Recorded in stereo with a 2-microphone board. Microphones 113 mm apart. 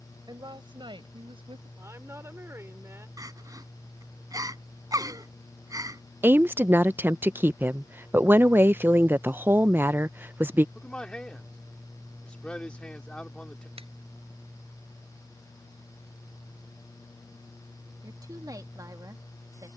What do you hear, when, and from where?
0.3 s a woman speaking: 40° right (ahead or behind); by 1.7 s 50° right (ahead or behind)
1.8 s a woman speaking: 25° right (ahead or behind)
3.2 s crying: 30° right (ahead or behind)
6.2 s a woman speaking: 20° right (ahead or behind)
10.8 s a man speaking: 10° left (ahead or behind)
13.8 s a ringtone: 60° right (ahead or behind)
18.0 s a woman speaking: 30° right (ahead or behind)